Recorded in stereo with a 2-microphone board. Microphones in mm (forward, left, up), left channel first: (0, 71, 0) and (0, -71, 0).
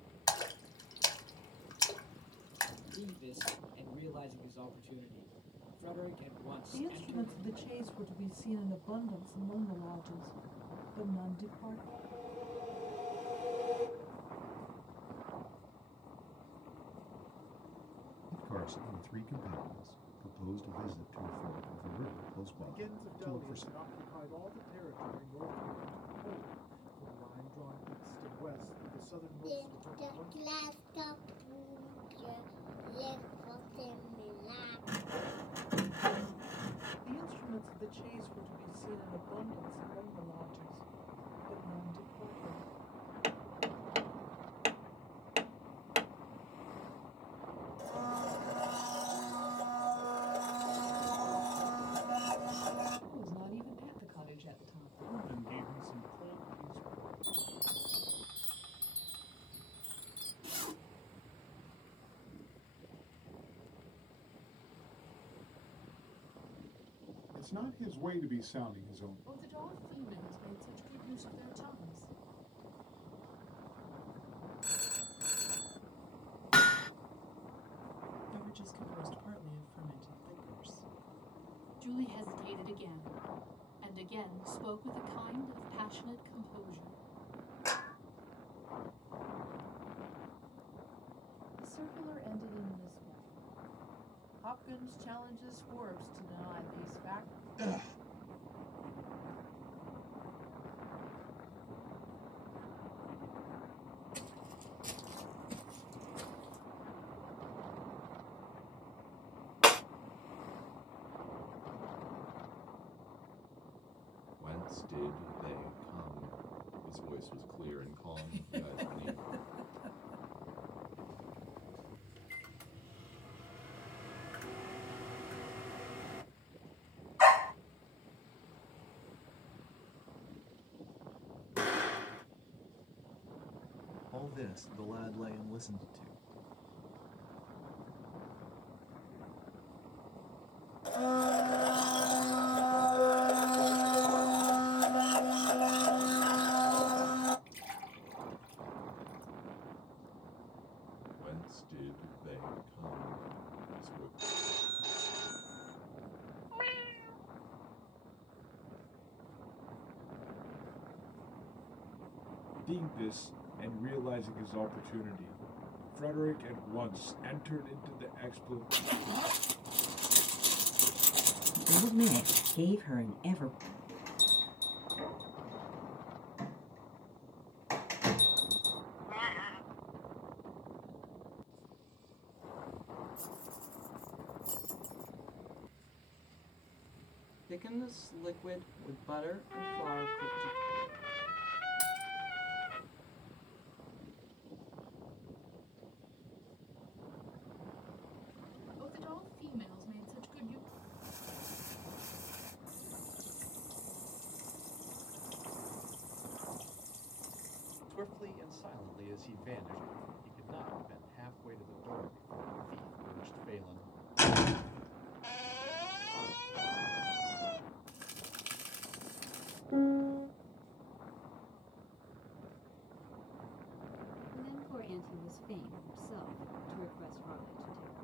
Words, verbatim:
Seeing this and realizing his opportunity, Frederick at once The instruments of the chase were to be seen in abundance among the lodges, but none departed. Kit Carson and three companions proposed a visit to a fort of the river close by to look for some. Occupied all the territory north of Poland, from the line drawn east and west of the southern moats The instruments of the chase were to be seen in abundance among the lodges, but none departed. At the time. And gave me some cold It's not his way to be sounding his own. Oh, that all females made such good use of their tongues. Beverages composed partly of fermented liquors. Julie hesitated again. And again spoke with a kind of passionate composure. The circular ended in this way. Hopkins challenges Forbes to deny these facts. Whence did they come? His voice was clear and calm. All this the lad lay and listened to. Whence did they come? Spoke. Seeing this and realizing his opportunity, Frederick at once entered into the explanation. The old man gave her an ever. Thicken this liquid with butter and flour cooked together. Oh, that all females made such good use. Swiftly and silently as he vanished, he could not have been halfway to the door before the thief urged Phelan. And then poor Auntie was fain herself to request Harley to take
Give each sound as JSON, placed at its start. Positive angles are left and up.
{"t": 0.3, "sound": "a splash", "side_deg": 25, "distance_m": 0.7}
{"t": 2.9, "sound": "a man speaking", "side_deg": -45, "distance_m": 1.7}
{"t": 6.7, "sound": "a woman speaking", "side_deg": 20, "distance_m": 1.1}
{"t": 11.9, "sound": "a whoosh", "side_deg": -55, "distance_m": 1.1}
{"t": 18.3, "sound": "a man speaking", "side_deg": 25, "distance_m": 1.4}
{"t": 22.6, "sound": "a man speaking", "side_deg": 10, "distance_m": 1.6}
{"t": 29.4, "sound": "singing", "side_deg": 35, "distance_m": 1.7}
{"t": 34.9, "sound": "sawing", "side_deg": -20, "distance_m": 0.8}
{"t": 37.0, "sound": "a woman speaking", "side_deg": 0, "distance_m": 2.5}
{"t": 43.2, "sound": "hammering", "side_deg": -50, "distance_m": 0.9}
{"t": 47.8, "sound": "a blender", "side_deg": -25, "distance_m": 1.9}
{"t": 53.1, "sound": "a woman speaking", "side_deg": -35, "distance_m": 1.7}
{"t": 55.0, "sound": "a man speaking", "side_deg": 20, "distance_m": 1.8}
{"t": 57.2, "sound": "a chime", "side_deg": 10, "distance_m": 1.3}
{"t": 60.4, "sound": "a zipper", "side_deg": -40, "distance_m": 1.4}
{"t": 67.3, "sound": "a man speaking", "side_deg": -30, "distance_m": 1.1}
{"t": 69.3, "sound": "a woman speaking", "side_deg": -20, "distance_m": 1.7}
{"t": 74.6, "sound": "a phone ringing", "side_deg": 0, "distance_m": 0.9}
{"t": 76.5, "sound": "hammering", "side_deg": 5, "distance_m": 0.6}
{"t": 78.3, "sound": "a woman speaking", "side_deg": -10, "distance_m": 2.5}
{"t": 81.8, "sound": "a woman speaking", "side_deg": -40, "distance_m": 1.3}
{"t": 87.7, "sound": "a clap", "side_deg": 25, "distance_m": 0.7}
{"t": 91.6, "sound": "a woman speaking", "side_deg": -20, "distance_m": 1.1}
{"t": 97.6, "sound": "a gasp", "side_deg": -25, "distance_m": 0.6}
{"t": 104.1, "sound": "footsteps", "side_deg": -65, "distance_m": 1.0}
{"t": 109.6, "sound": "breaking glass", "side_deg": -5, "distance_m": 1.1}
{"t": 114.4, "sound": "a man speaking", "side_deg": -30, "distance_m": 1.9}
{"t": 118.2, "sound": "a giggle", "side_deg": -25, "distance_m": 0.8}
{"t": 121.0, "sound": "a microwave", "side_deg": -15, "distance_m": 2.0}
{"t": 127.2, "sound": "a dog barking", "side_deg": -15, "distance_m": 1.8}
{"t": 131.6, "sound": "an explosion", "side_deg": -10, "distance_m": 2.5}
{"t": 134.1, "sound": "a man speaking", "side_deg": -5, "distance_m": 1.1}
{"t": 140.8, "sound": "a blender", "side_deg": 35, "distance_m": 0.6}
{"t": 147.5, "sound": "a splash", "side_deg": -10, "distance_m": 1.5}
{"t": 151.2, "sound": "a man speaking", "side_deg": -35, "distance_m": 1.5}
{"t": 154.2, "sound": "a phone ringing", "side_deg": 25, "distance_m": 0.9}
{"t": 156.5, "sound": "a cat meowing", "side_deg": -40, "distance_m": 0.6}
{"t": 162.7, "sound": "a man speaking", "side_deg": 10, "distance_m": 1.4}
{"t": 168.7, "sound": "a zipper", "side_deg": -40, "distance_m": 1.0}
{"t": 171.6, "sound": "a woman speaking", "side_deg": 10, "distance_m": 1.5}
{"t": 173.6, "sound": "a bell", "side_deg": -20, "distance_m": 1.0}
{"t": 179.1, "sound": "a cat meowing", "side_deg": 10, "distance_m": 0.8}
{"t": 183.2, "sound": "keys jangling", "side_deg": 35, "distance_m": 1.5}
{"t": 187.5, "sound": "a woman speaking", "side_deg": 0, "distance_m": 1.4}
{"t": 189.5, "sound": "a trumpet", "side_deg": 5, "distance_m": 2.0}
{"t": 191.8, "sound": "a dropped coin", "side_deg": -5, "distance_m": 1.6}
{"t": 198.8, "sound": "a woman speaking", "side_deg": -10, "distance_m": 2.5}
{"t": 200.7, "sound": "crumpling", "side_deg": -20, "distance_m": 0.6}
{"t": 202.7, "sound": "a running tap", "side_deg": -10, "distance_m": 2.0}
{"t": 207.9, "sound": "a man speaking", "side_deg": -5, "distance_m": 1.6}
{"t": 214.2, "sound": "a door slam", "side_deg": 20, "distance_m": 0.6}
{"t": 217.9, "sound": "a crack", "side_deg": -10, "distance_m": 2.5}
{"t": 219.7, "sound": "a piano", "side_deg": -45, "distance_m": 1.5}
{"t": 224.3, "sound": "a woman speaking", "side_deg": 25, "distance_m": 2.5}